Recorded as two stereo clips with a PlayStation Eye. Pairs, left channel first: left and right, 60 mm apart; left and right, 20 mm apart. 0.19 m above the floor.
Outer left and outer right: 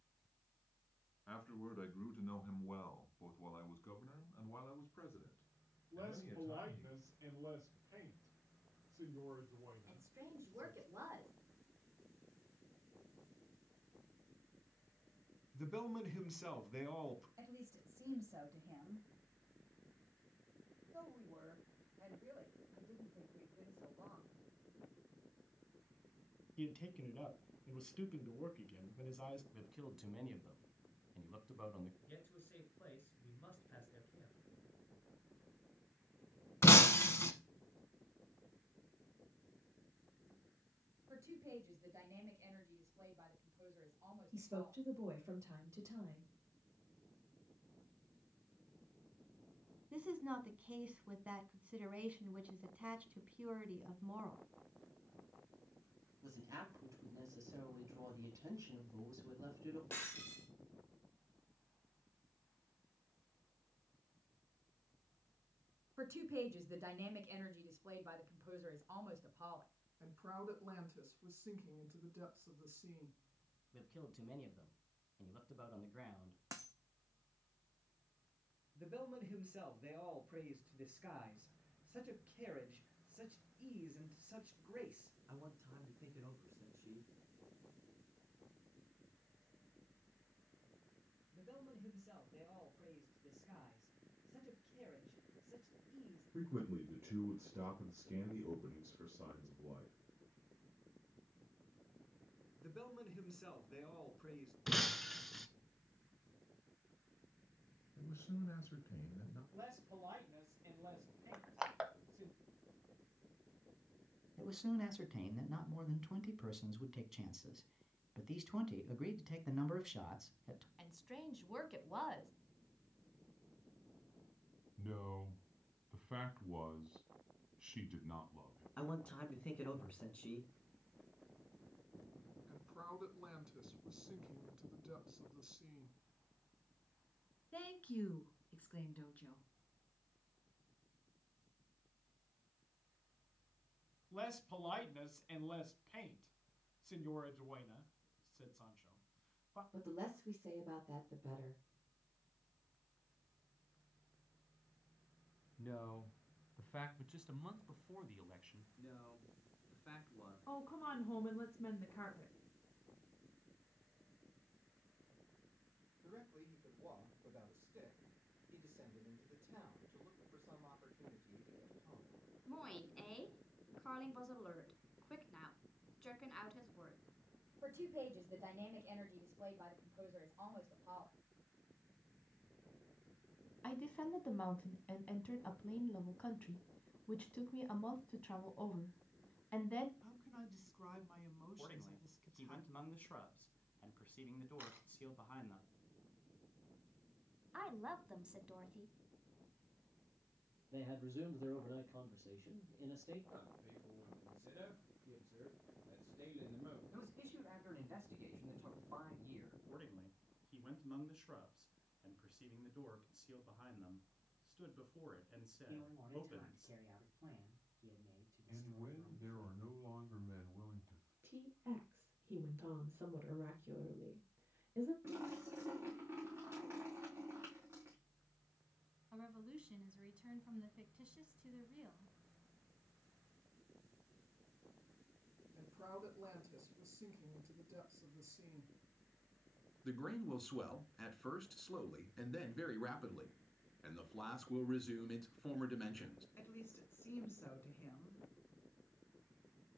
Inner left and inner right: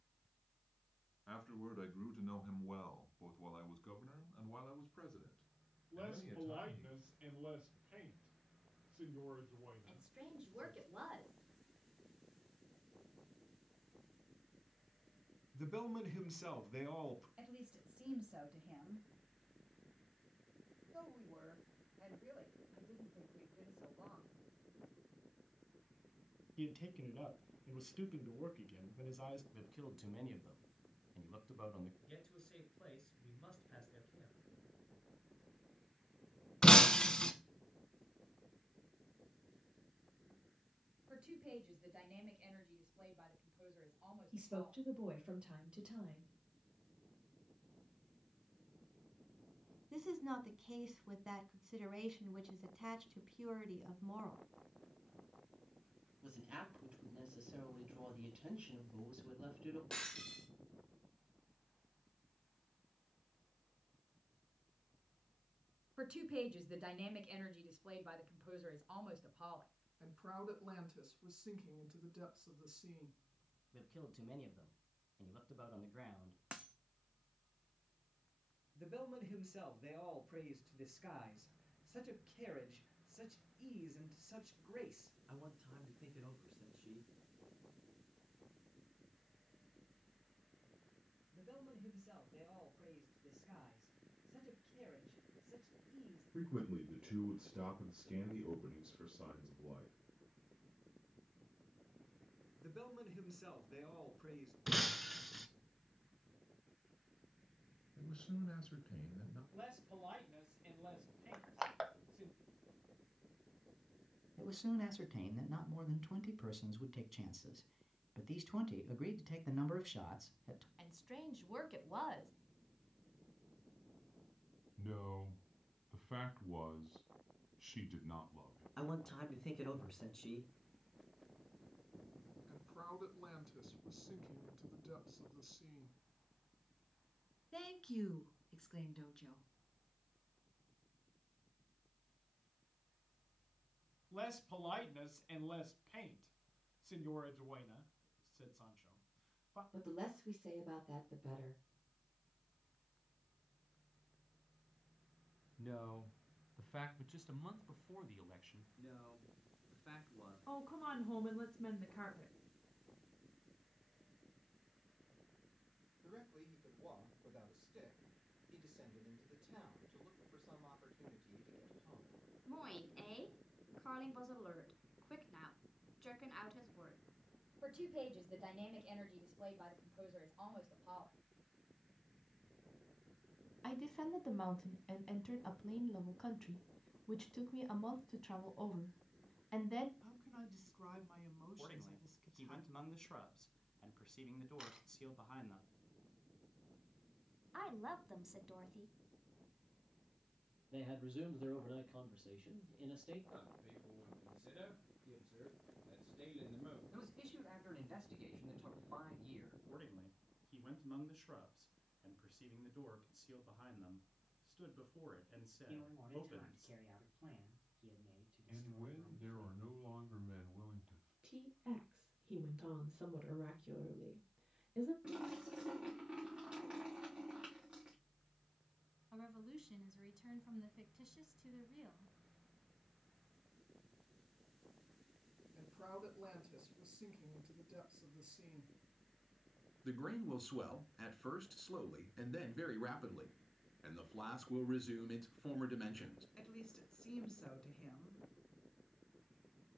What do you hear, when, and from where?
1.3 s a man speaking: 15° left (ahead or behind), 1.8 m; by 6.9 s 35° left (ahead or behind), 2.5 m
5.9 s a man speaking: 75° right (ahead or behind), 4.5 m
9.9 s a woman speaking: 55° right (ahead or behind), 3 m
15.5 s a man speaking: 5° right (ahead or behind), 1.5 m
17.4 s a woman speaking: 70° right (ahead or behind), 4.5 m
20.9 s a woman speaking: 50° right (ahead or behind), 5.5 m
26.6 s a man speaking: 15° left (ahead or behind), 1.6 m
29.5 s a man speaking: 5° right (ahead or behind), 1.4 m
32.0 s a man speaking: 35° left (ahead or behind), 3 m
36.6 s breaking glass: 45° left (ahead or behind), 1.0 m
41.1 s a woman speaking: 60° right (ahead or behind), 3.5 m
44.3 s a woman speaking: 55° right (ahead or behind), 3.5 m
49.9 s a woman speaking: 25° right (ahead or behind), 1.3 m
56.2 s a woman speaking: 65° right (ahead or behind), 4.5 m
59.9 s breaking glass: 35° left (ahead or behind), 2.5 m
66.0 s a woman speaking: 55° right (ahead or behind), 1.6 m
70.0 s a woman speaking: 45° right (ahead or behind), 2 m
73.7 s a man speaking: centre (ahead or behind), 1.3 m
76.5 s a dropped coin: 80° right, 1.3 m
78.8 s a man speaking: 25° right (ahead or behind), 3 m
85.3 s a man speaking: 50° right (ahead or behind), 2.5 m
91.3 s a man speaking: 10° right (ahead or behind), 3 m
96.3 s a man speaking: 45° right (ahead or behind), 3 m
102.6 s a man speaking: 10° left (ahead or behind), 1.9 m
104.7 s breaking glass: 5° left (ahead or behind), 0.6 m
108.0 s a man speaking: 50° left (ahead or behind), 1.9 m
109.5 s a man speaking: 65° right (ahead or behind), 4 m
111.3 s crushing: 15° right (ahead or behind), 1.1 m
114.4 s a man speaking: 10° right (ahead or behind), 1.5 m
120.8 s a woman speaking: centre (ahead or behind), 1.0 m
124.8 s a man speaking: 15° right (ahead or behind), 1.1 m
128.8 s a man speaking: 20° left (ahead or behind), 1.9 m
132.5 s a woman speaking: 10° right (ahead or behind), 1.6 m
137.5 s a woman speaking: 25° left (ahead or behind), 1.8 m
144.1 s a man speaking: 5° left (ahead or behind), 1.7 m
149.7 s a woman speaking: 45° right (ahead or behind), 3.5 m
155.6 s a man speaking: 25° left (ahead or behind), 1.0 m
157.0 s a man speaking: 15° right (ahead or behind), 1.0 m
158.8 s a man speaking: 20° left (ahead or behind), 1.9 m
160.5 s a woman speaking: 35° left (ahead or behind), 1.4 m
166.0 s a man speaking: 45° right (ahead or behind), 5 m
172.5 s a woman speaking: 5° left (ahead or behind), 1.8 m
177.6 s a woman speaking: 45° right (ahead or behind), 5 m
183.6 s a woman speaking: 25° left (ahead or behind), 1.0 m
190.0 s a woman speaking: centre (ahead or behind), 1.4 m
191.6 s a man speaking: 30° left (ahead or behind), 1.5 m
194.6 s a camera shutter: 35° right (ahead or behind), 2.5 m
197.5 s a woman speaking: 20° right (ahead or behind), 1.0 m
200.7 s a man speaking: 60° right (ahead or behind), 4.5 m
203.3 s a man speaking: 50° right (ahead or behind), 3 m
206.9 s a man speaking: 45° right (ahead or behind), 5 m
209.7 s a man speaking: 10° right (ahead or behind), 3 m
215.7 s a man speaking: 65° right (ahead or behind), 4.5 m
218.5 s a man speaking: 70° right (ahead or behind), 4.5 m
221.2 s a woman speaking: 45° right (ahead or behind), 4 m
225.0 s a splash: 50° right (ahead or behind), 5 m
229.1 s a woman speaking: 20° right (ahead or behind), 1.2 m
235.6 s a woman speaking: 60° right (ahead or behind), 4 m
239.8 s a man speaking: 5° left (ahead or behind), 1.6 m
246.4 s a woman speaking: 40° left (ahead or behind), 2 m